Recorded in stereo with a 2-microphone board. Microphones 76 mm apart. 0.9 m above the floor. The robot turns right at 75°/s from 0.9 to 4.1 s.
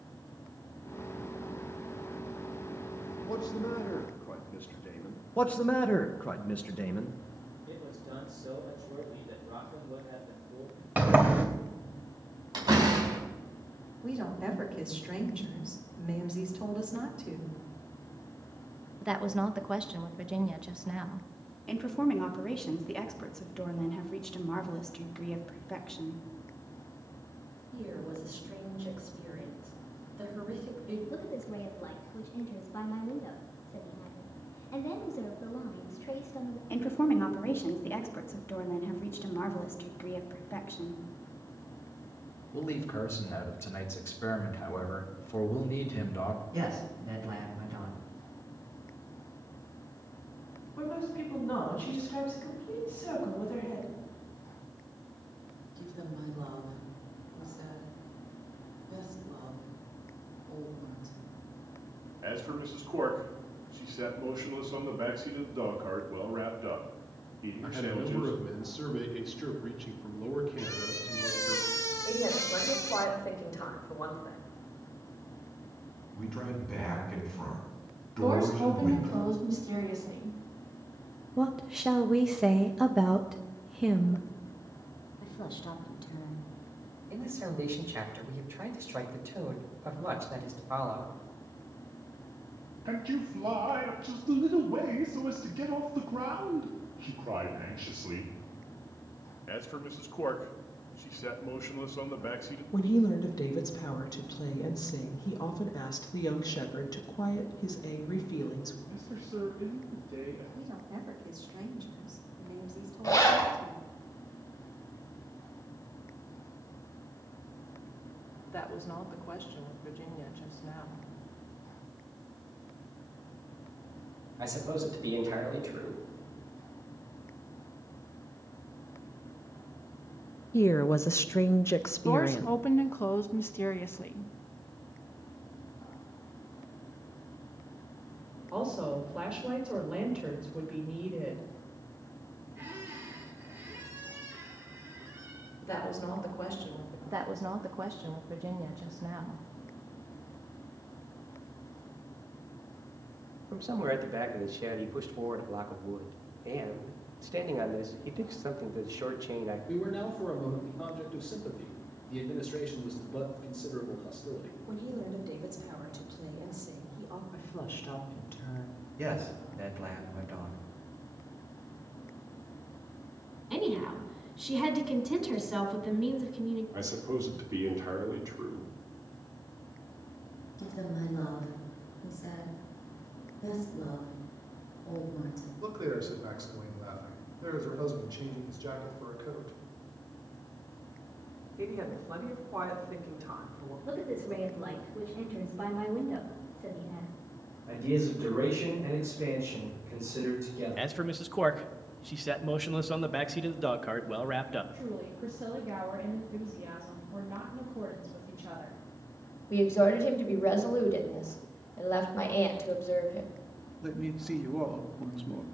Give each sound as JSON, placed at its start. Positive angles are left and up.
{"t": 3.3, "sound": "a man speaking", "azimuth_deg": 90, "distance_m": 1.8}
{"t": 5.4, "sound": "a man speaking", "side_deg": 20, "distance_m": 0.8}
{"t": 7.7, "sound": "a man speaking", "side_deg": -75, "distance_m": 3.5}
{"t": 11.0, "sound": "a sliding door", "side_deg": -25, "distance_m": 2.0}
{"t": 12.5, "sound": "a door slam", "side_deg": -75, "distance_m": 4.5}
{"t": 14.0, "sound": "a woman speaking", "side_deg": -15, "distance_m": 3.0}
{"t": 19.0, "sound": "a woman speaking", "side_deg": -15, "distance_m": 1.0}
{"t": 21.7, "sound": "a woman speaking", "side_deg": 5, "distance_m": 1.6}
{"t": 27.7, "sound": "a woman speaking", "side_deg": -30, "distance_m": 6.0}
{"t": 31.1, "sound": "a woman speaking", "side_deg": 40, "distance_m": 1.8}
{"t": 36.7, "sound": "a woman speaking", "side_deg": 35, "distance_m": 1.7}
{"t": 42.5, "sound": "a man speaking", "side_deg": 35, "distance_m": 2.0}
{"t": 46.5, "sound": "a man speaking", "side_deg": -65, "distance_m": 6.5}
{"t": 50.8, "sound": "a woman speaking", "side_deg": 25, "distance_m": 6.5}
{"t": 55.8, "sound": "a woman speaking", "side_deg": -85, "distance_m": 7.5}
{"t": 62.2, "sound": "a man speaking", "side_deg": -70, "distance_m": 2.5}
{"t": 67.6, "sound": "a man speaking", "side_deg": -5, "distance_m": 2.0}
{"t": 70.6, "sound": "a squeak", "side_deg": 45, "distance_m": 0.7}
{"t": 72.0, "sound": "a woman speaking", "side_deg": 45, "distance_m": 3.0}
{"t": 76.2, "sound": "a man speaking", "side_deg": 10, "distance_m": 6.5}
{"t": 78.2, "sound": "a woman speaking", "side_deg": -60, "distance_m": 5.0}
{"t": 81.4, "sound": "a woman speaking", "side_deg": -5, "distance_m": 0.7}
{"t": 85.2, "sound": "a woman speaking", "side_deg": 75, "distance_m": 1.7}
{"t": 87.1, "sound": "a man speaking", "side_deg": -35, "distance_m": 3.5}
{"t": 92.8, "sound": "a man speaking", "side_deg": -75, "distance_m": 1.4}
{"t": 99.5, "sound": "a man speaking", "side_deg": 40, "distance_m": 1.1}
{"t": 102.7, "sound": "a woman speaking", "side_deg": 55, "distance_m": 1.3}
{"t": 108.9, "sound": "a man speaking", "side_deg": -55, "distance_m": 1.6}
{"t": 110.5, "sound": "a woman speaking", "side_deg": -75, "distance_m": 3.0}
{"t": 113.0, "sound": "a zipper", "side_deg": 45, "distance_m": 5.5}
{"t": 118.5, "sound": "a woman speaking", "side_deg": 30, "distance_m": 1.8}
{"t": 124.4, "sound": "a man speaking", "side_deg": -60, "distance_m": 4.0}
{"t": 130.5, "sound": "a woman speaking", "side_deg": 35, "distance_m": 0.5}
{"t": 132.1, "sound": "a woman speaking", "side_deg": 30, "distance_m": 0.6}
{"t": 138.5, "sound": "a woman speaking", "side_deg": -15, "distance_m": 4.0}
{"t": 142.6, "sound": "a squeak", "side_deg": -35, "distance_m": 3.0}
{"t": 145.6, "sound": "a woman speaking", "side_deg": 45, "distance_m": 3.5}
{"t": 147.1, "sound": "a woman speaking", "side_deg": -45, "distance_m": 0.8}
{"t": 153.5, "sound": "a man speaking", "side_deg": -55, "distance_m": 1.4}
{"t": 159.7, "sound": "a man speaking", "side_deg": 10, "distance_m": 2.0}
{"t": 164.7, "sound": "a woman speaking", "side_deg": -60, "distance_m": 3.0}
{"t": 167.3, "sound": "a woman speaking", "side_deg": 30, "distance_m": 2.0}
{"t": 169.0, "sound": "a man speaking", "side_deg": -40, "distance_m": 3.5}
{"t": 173.5, "sound": "a woman speaking", "side_deg": -5, "distance_m": 4.0}
{"t": 176.7, "sound": "a man speaking", "side_deg": -55, "distance_m": 3.0}
{"t": 180.6, "sound": "a woman speaking", "side_deg": 50, "distance_m": 7.0}
{"t": 185.6, "sound": "a man speaking", "side_deg": -70, "distance_m": 3.5}
{"t": 191.6, "sound": "a woman speaking", "side_deg": -45, "distance_m": 2.5}
{"t": 193.8, "sound": "a woman speaking", "side_deg": -30, "distance_m": 2.5}
{"t": 197.7, "sound": "a man speaking", "side_deg": -40, "distance_m": 5.0}
{"t": 200.8, "sound": "a man speaking", "side_deg": 0, "distance_m": 0.7}
{"t": 204.7, "sound": "a woman speaking", "side_deg": -45, "distance_m": 1.6}
{"t": 209.5, "sound": "a woman speaking", "side_deg": 40, "distance_m": 2.0}
{"t": 213.8, "sound": "a man speaking", "side_deg": -5, "distance_m": 1.6}